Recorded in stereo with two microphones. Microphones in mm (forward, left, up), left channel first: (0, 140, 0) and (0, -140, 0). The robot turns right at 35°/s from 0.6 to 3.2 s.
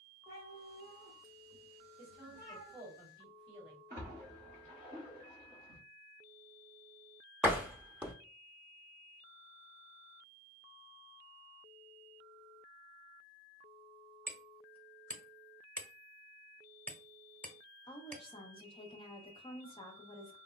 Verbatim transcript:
His tones were full of deep feeling. All which sums are taken out of the common stock of what is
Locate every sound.
0.3 s a cat meowing: 160° right, 0.9 m; by 2.8 s 85° right, 0.9 m
2.0 s a woman speaking: 175° left, 1.7 m; by 3.8 s 140° right, 1.7 m
3.9 s a splash: 35° right (ahead or behind), 1.4 m
7.4 s a door slam: 5° right (ahead or behind), 0.7 m
14.3 s hammering: 5° left (ahead or behind), 0.7 m
17.9 s a woman speaking: 20° left (ahead or behind), 0.6 m